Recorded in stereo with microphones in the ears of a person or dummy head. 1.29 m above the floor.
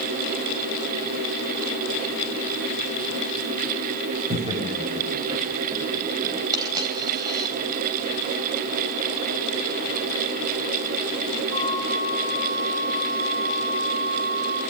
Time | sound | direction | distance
4.3 | laughter | 30° right (ahead or behind) | 4 m
6.5 | a dropped coin | 25° right (ahead or behind) | 3.5 m
11.5 | a flute | 75° right (ahead or behind) | 8 m